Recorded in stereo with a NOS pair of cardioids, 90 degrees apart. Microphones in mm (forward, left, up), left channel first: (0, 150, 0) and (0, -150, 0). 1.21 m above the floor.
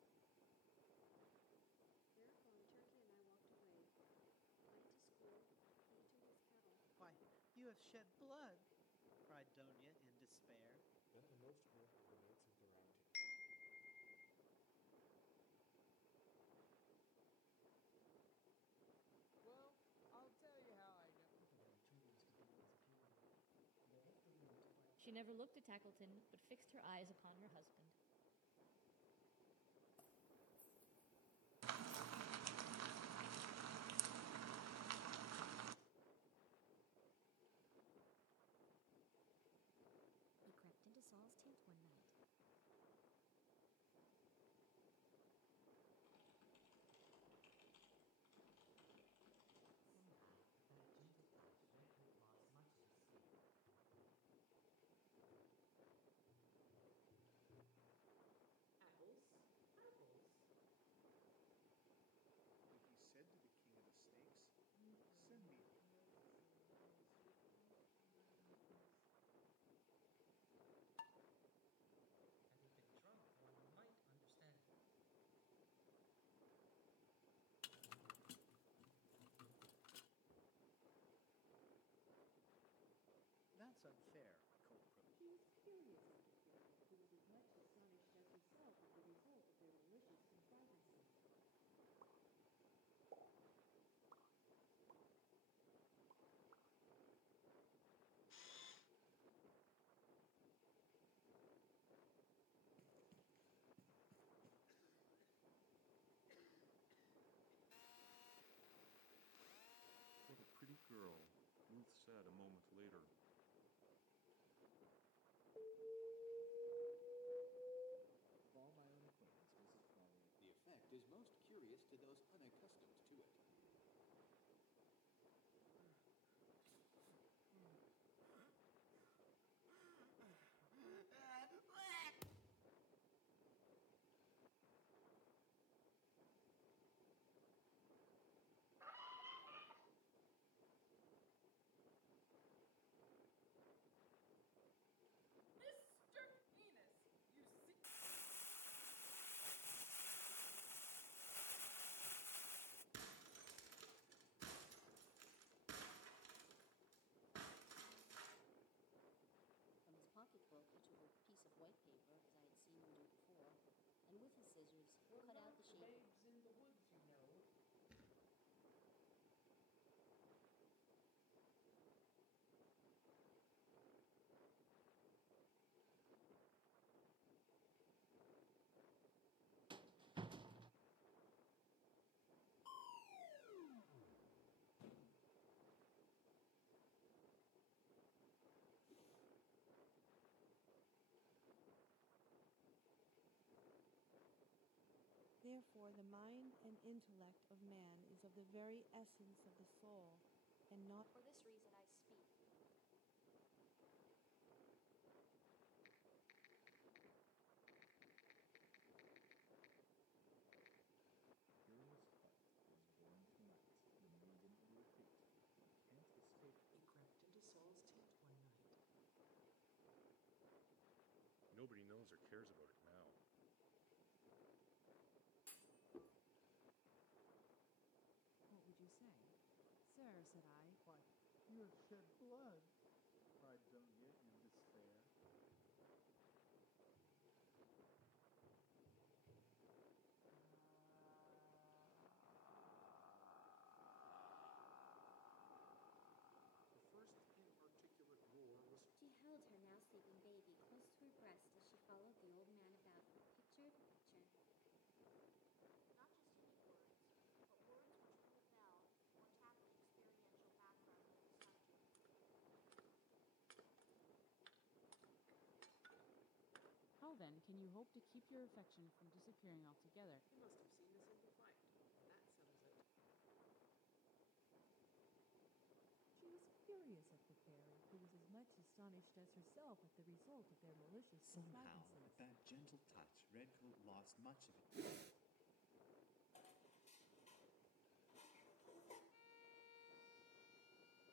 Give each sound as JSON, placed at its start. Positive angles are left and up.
{"t": 2.1, "sound": "a woman speaking", "azimuth_deg": 40, "distance_m": 4.0}
{"t": 7.0, "sound": "a man speaking", "azimuth_deg": 0, "distance_m": 1.5}
{"t": 11.1, "sound": "a man speaking", "azimuth_deg": 20, "distance_m": 4.0}
{"t": 13.1, "sound": "a chime", "azimuth_deg": 35, "distance_m": 1.4}
{"t": 19.4, "sound": "a woman speaking", "azimuth_deg": 10, "distance_m": 1.2}
{"t": 21.4, "sound": "a man speaking", "azimuth_deg": 50, "distance_m": 7.5}
{"t": 25.0, "sound": "a woman speaking", "azimuth_deg": -25, "distance_m": 1.5}
{"t": 30.0, "sound": "keys jangling", "azimuth_deg": 5, "distance_m": 5.5}
{"t": 31.6, "sound": "frying", "azimuth_deg": -60, "distance_m": 1.2}
{"t": 40.5, "sound": "a woman speaking", "azimuth_deg": -60, "distance_m": 1.2}
{"t": 46.0, "sound": "typing on a keyboard", "azimuth_deg": 60, "distance_m": 8.0}
{"t": 49.8, "sound": "a man speaking", "azimuth_deg": -70, "distance_m": 6.0}
{"t": 53.7, "sound": "tapping", "azimuth_deg": 35, "distance_m": 4.0}
{"t": 58.8, "sound": "a woman speaking", "azimuth_deg": -45, "distance_m": 4.5}
{"t": 62.7, "sound": "a man speaking", "azimuth_deg": -30, "distance_m": 2.5}
{"t": 64.7, "sound": "a woman speaking", "azimuth_deg": 40, "distance_m": 7.0}
{"t": 71.0, "sound": "dishes clattering", "azimuth_deg": 40, "distance_m": 1.9}
{"t": 72.5, "sound": "a man speaking", "azimuth_deg": -40, "distance_m": 6.0}
{"t": 77.6, "sound": "a rattle", "azimuth_deg": 60, "distance_m": 0.6}
{"t": 80.3, "sound": "knocking", "azimuth_deg": 45, "distance_m": 7.0}
{"t": 83.5, "sound": "a man speaking", "azimuth_deg": 0, "distance_m": 2.0}
{"t": 85.1, "sound": "a woman speaking", "azimuth_deg": -30, "distance_m": 3.5}
{"t": 92.0, "sound": "a pop", "azimuth_deg": -45, "distance_m": 5.0}
{"t": 98.3, "sound": "a camera shutter", "azimuth_deg": 45, "distance_m": 1.0}
{"t": 102.8, "sound": "running footsteps", "azimuth_deg": -30, "distance_m": 4.0}
{"t": 104.7, "sound": "a cough", "azimuth_deg": 65, "distance_m": 6.5}
{"t": 107.7, "sound": "a phone buzzing", "azimuth_deg": 65, "distance_m": 2.0}
{"t": 110.3, "sound": "a man speaking", "azimuth_deg": -55, "distance_m": 1.3}
{"t": 115.6, "sound": "an alarm", "azimuth_deg": 0, "distance_m": 4.5}
{"t": 118.4, "sound": "a man speaking", "azimuth_deg": -25, "distance_m": 1.9}
{"t": 120.4, "sound": "a man speaking", "azimuth_deg": 20, "distance_m": 3.5}
{"t": 123.5, "sound": "breathing", "azimuth_deg": -50, "distance_m": 4.5}
{"t": 125.8, "sound": "crying", "azimuth_deg": -65, "distance_m": 2.5}
{"t": 132.2, "sound": "a thud", "azimuth_deg": 0, "distance_m": 1.8}
{"t": 138.8, "sound": "a scream", "azimuth_deg": -10, "distance_m": 5.5}
{"t": 145.6, "sound": "a shout", "azimuth_deg": -40, "distance_m": 4.0}
{"t": 147.8, "sound": "crumpling", "azimuth_deg": 10, "distance_m": 0.6}
{"t": 152.9, "sound": "breaking glass", "azimuth_deg": -55, "distance_m": 6.5}
{"t": 159.9, "sound": "a woman speaking", "azimuth_deg": 15, "distance_m": 2.5}
{"t": 165.1, "sound": "a woman speaking", "azimuth_deg": 20, "distance_m": 7.5}
{"t": 167.9, "sound": "a thud", "azimuth_deg": -5, "distance_m": 9.0}
{"t": 179.7, "sound": "a rattle", "azimuth_deg": -15, "distance_m": 0.5}
{"t": 182.7, "sound": "crushing", "azimuth_deg": 65, "distance_m": 0.8}
{"t": 188.8, "sound": "a whoosh", "azimuth_deg": 20, "distance_m": 3.0}
{"t": 195.4, "sound": "a woman speaking", "azimuth_deg": -20, "distance_m": 1.0}
{"t": 201.1, "sound": "a woman speaking", "azimuth_deg": 0, "distance_m": 3.5}
{"t": 205.8, "sound": "typing on a keyboard", "azimuth_deg": 70, "distance_m": 9.0}
{"t": 211.7, "sound": "a man speaking", "azimuth_deg": -35, "distance_m": 1.3}
{"t": 216.7, "sound": "a woman speaking", "azimuth_deg": -65, "distance_m": 4.5}
{"t": 221.5, "sound": "a man speaking", "azimuth_deg": -50, "distance_m": 1.0}
{"t": 225.5, "sound": "a clunk", "azimuth_deg": 5, "distance_m": 3.5}
{"t": 228.5, "sound": "a woman speaking", "azimuth_deg": 70, "distance_m": 0.7}
{"t": 230.9, "sound": "a man speaking", "azimuth_deg": 15, "distance_m": 1.9}
{"t": 235.2, "sound": "tapping", "azimuth_deg": -50, "distance_m": 2.5}
{"t": 240.3, "sound": "frying", "azimuth_deg": 55, "distance_m": 7.0}
{"t": 246.8, "sound": "a man speaking", "azimuth_deg": -50, "distance_m": 3.5}
{"t": 249.0, "sound": "a woman speaking", "azimuth_deg": 30, "distance_m": 3.5}
{"t": 255.9, "sound": "a woman speaking", "azimuth_deg": -65, "distance_m": 4.5}
{"t": 261.4, "sound": "chopping", "azimuth_deg": -45, "distance_m": 3.0}
{"t": 267.0, "sound": "a woman speaking", "azimuth_deg": 15, "distance_m": 0.5}
{"t": 270.3, "sound": "a woman speaking", "azimuth_deg": 40, "distance_m": 4.5}
{"t": 276.2, "sound": "a woman speaking", "azimuth_deg": -10, "distance_m": 1.4}
{"t": 281.2, "sound": "a man speaking", "azimuth_deg": 30, "distance_m": 2.5}
{"t": 284.7, "sound": "a whoosh", "azimuth_deg": -35, "distance_m": 1.5}
{"t": 286.4, "sound": "dishes clattering", "azimuth_deg": 25, "distance_m": 3.5}
{"t": 289.1, "sound": "a violin", "azimuth_deg": 60, "distance_m": 2.0}